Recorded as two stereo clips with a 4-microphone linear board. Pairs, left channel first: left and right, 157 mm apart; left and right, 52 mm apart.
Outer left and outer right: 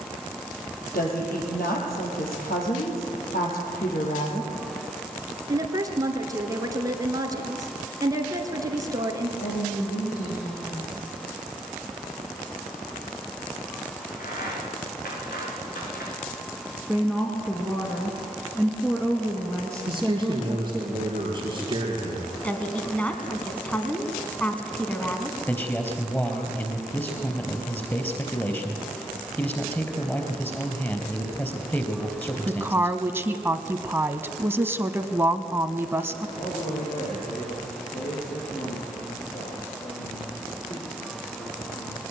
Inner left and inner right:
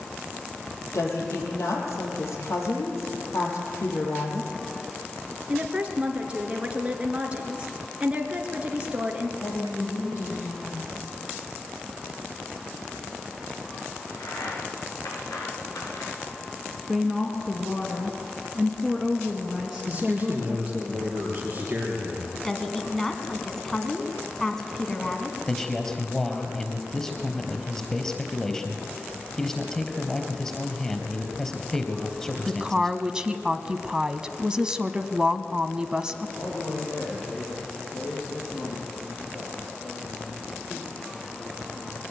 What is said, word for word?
Doesn't make nuts like his cousins? Asked Peter Rabbit. In the first month or two, they were to live in lodgings, and their goods were to be stored in... Drain off the water and pour over the rice. Does he eat nuts like his cousins? Asked Peter Rabbit. Then she asked him why, and with disappointment of his base speculation, he does not take her life with his own hand under the present favorable circumstances. The car which he occupied was a sort of long omnibus.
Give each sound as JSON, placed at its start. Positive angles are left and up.
{"t": 0.9, "sound": "a woman speaking", "side_deg": 75, "distance_m": 6.5}
{"t": 5.5, "sound": "a woman speaking", "side_deg": -25, "distance_m": 2.5}
{"t": 9.4, "sound": "a woman speaking", "side_deg": 70, "distance_m": 7.0}
{"t": 14.0, "sound": "a crack", "side_deg": 75, "distance_m": 9.0}
{"t": 16.9, "sound": "a woman speaking", "side_deg": 10, "distance_m": 2.0}
{"t": 19.9, "sound": "a man speaking", "side_deg": -35, "distance_m": 4.5}
{"t": 22.4, "sound": "a woman speaking", "side_deg": 10, "distance_m": 2.0}
{"t": 25.5, "sound": "a man speaking", "side_deg": 15, "distance_m": 3.5}
{"t": 32.5, "sound": "a woman speaking", "side_deg": -15, "distance_m": 1.0}
{"t": 36.4, "sound": "a man speaking", "side_deg": 55, "distance_m": 6.5}